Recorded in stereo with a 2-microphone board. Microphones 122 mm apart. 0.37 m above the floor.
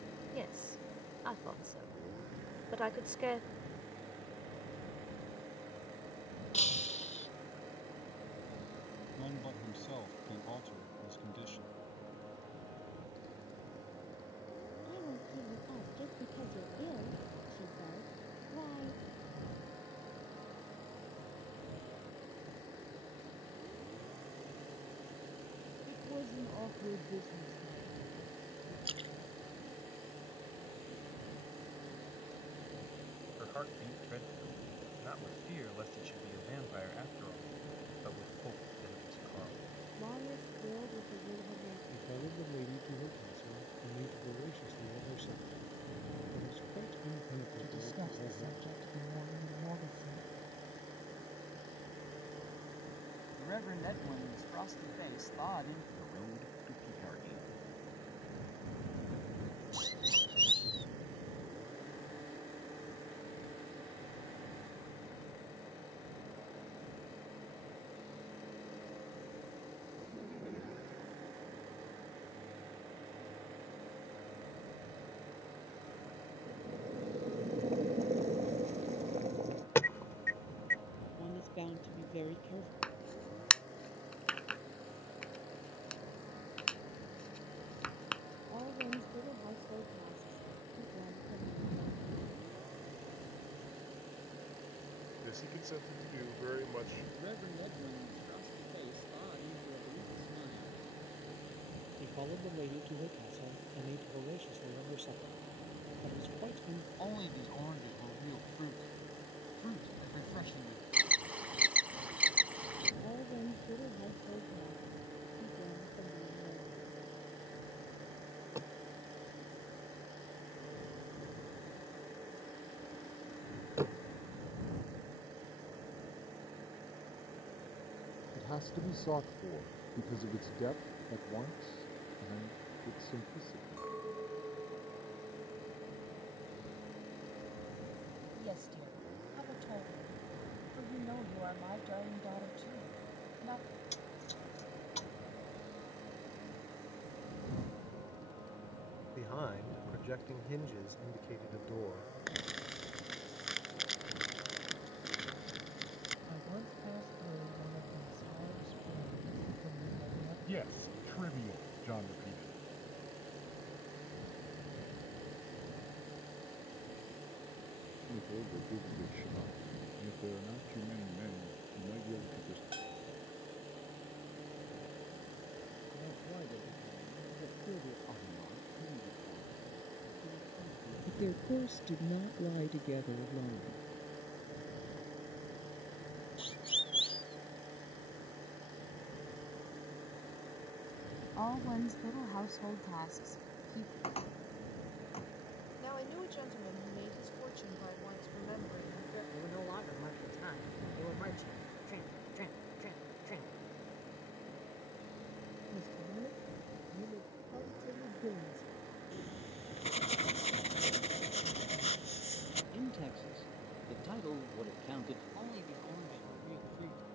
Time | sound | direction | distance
0.3 | a woman speaking | 10° right (ahead or behind) | ?
6.5 | breaking glass | 80° left | ?
9.2 | a man speaking | 60° left (ahead or behind) | ?
14.8 | a woman speaking | 40° left (ahead or behind) | ?
25.9 | a woman speaking | 25° right (ahead or behind) | ?
28.9 | a splash | 50° right (ahead or behind) | ?
33.4 | a man speaking | 5° right (ahead or behind) | ?
40.0 | a woman speaking | 10° right (ahead or behind) | ?
41.9 | a man speaking | 75° left (ahead or behind) | ?
47.6 | a woman speaking | 50° right (ahead or behind) | ?
53.4 | a man speaking | 30° left (ahead or behind) | ?
56.0 | a man speaking | 15° left (ahead or behind) | ?
59.7 | a siren | 35° right (ahead or behind) | ?
70.0 | laughter | 5° left (ahead or behind) | ?
76.5 | boiling | 75° right (ahead or behind) | ?
79.8 | an alarm | 20° left (ahead or behind) | ?
81.2 | a woman speaking | 60° left (ahead or behind) | ?
82.8 | a crack | 10° left (ahead or behind) | ?
88.5 | a woman speaking | 55° right (ahead or behind) | ?
95.2 | a man speaking | 30° right (ahead or behind) | ?
97.1 | a man speaking | 50° right (ahead or behind) | ?
102.0 | a man speaking | 75° right (ahead or behind) | ?
107.0 | a man speaking | 45° left (ahead or behind) | ?
110.9 | an alarm | 10° right (ahead or behind) | ?
113.0 | a woman speaking | 60° left (ahead or behind) | ?
118.5 | an alarm | 25° right (ahead or behind) | ?
128.3 | a man speaking | 45° left (ahead or behind) | ?
133.8 | a clink | 20° right (ahead or behind) | ?
138.4 | a woman speaking | 45° right (ahead or behind) | ?
143.7 | a splash | 70° left (ahead or behind) | ?
149.2 | a man speaking | 15° left (ahead or behind) | ?
152.3 | crumpling | 5° right (ahead or behind) | ?
156.3 | a woman speaking | 55° right (ahead or behind) | ?
160.5 | a man speaking | 20° left (ahead or behind) | ?
168.1 | a man speaking | 15° right (ahead or behind) | ?
172.7 | a bell | 50° right (ahead or behind) | ?
175.9 | a man speaking | 45° left (ahead or behind) | ?
178.1 | a man speaking | 45° left (ahead or behind) | ?
181.1 | a woman speaking | 80° left | ?
186.4 | a siren | 50° left (ahead or behind) | ?
191.4 | a woman speaking | 30° left (ahead or behind) | ?
194.0 | a cupboard door | 60° left (ahead or behind) | ?
195.8 | a woman speaking | 45° left (ahead or behind) | ?
199.3 | a man speaking | 25° left (ahead or behind) | ?
205.7 | a man speaking | 25° right (ahead or behind) | ?
209.1 | writing | 75° left (ahead or behind) | ?
212.7 | a man speaking | 10° right (ahead or behind) | ?
215.3 | a man speaking | 70° right (ahead or behind) | ?